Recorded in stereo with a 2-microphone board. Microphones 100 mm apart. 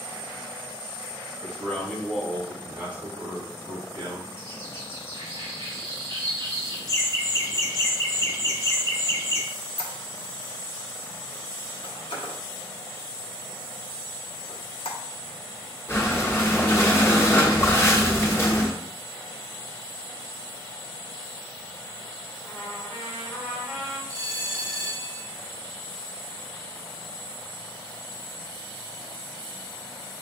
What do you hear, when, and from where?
1.4 s a man speaking: 10° left (ahead or behind), 1.9 m; by 4.3 s 50° right (ahead or behind), 2 m
4.4 s a bird: 55° right (ahead or behind), 2 m
6.9 s laughter: 35° left (ahead or behind), 1.2 m
9.6 s a squeak: 60° left (ahead or behind), 1.0 m
15.9 s breathing: 25° left (ahead or behind), 1.3 m
22.4 s a trumpet: centre (ahead or behind), 1.7 m
24.1 s a bell: 20° right (ahead or behind), 2.5 m